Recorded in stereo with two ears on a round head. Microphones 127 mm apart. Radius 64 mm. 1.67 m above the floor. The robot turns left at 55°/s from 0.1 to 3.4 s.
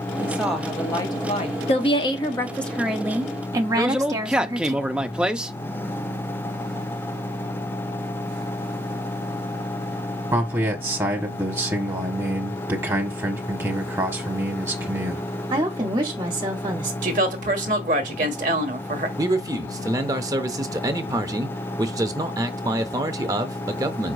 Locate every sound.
0.2 s a woman speaking: 160° right, 1.5 m; by 1.6 s 120° left, 1.5 m
1.7 s a woman speaking: 60° left, 0.8 m; by 4.8 s 30° right, 0.8 m
3.8 s a man speaking: 5° right (ahead or behind), 0.5 m
10.3 s a man speaking: 25° right (ahead or behind), 0.8 m
15.5 s a woman speaking: 30° right (ahead or behind), 2 m
17.0 s a woman speaking: 55° right (ahead or behind), 1.3 m
19.2 s a man speaking: 25° right (ahead or behind), 0.5 m